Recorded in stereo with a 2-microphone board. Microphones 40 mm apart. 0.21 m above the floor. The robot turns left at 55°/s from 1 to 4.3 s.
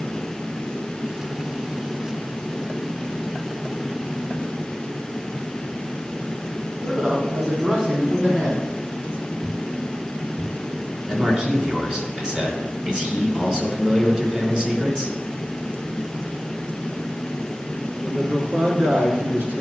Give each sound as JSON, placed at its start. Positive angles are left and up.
{"t": 6.8, "sound": "a man speaking", "side_deg": -20, "distance_m": 1.7}
{"t": 11.1, "sound": "a man speaking", "side_deg": -25, "distance_m": 2.0}
{"t": 18.0, "sound": "a man speaking", "side_deg": -50, "distance_m": 2.5}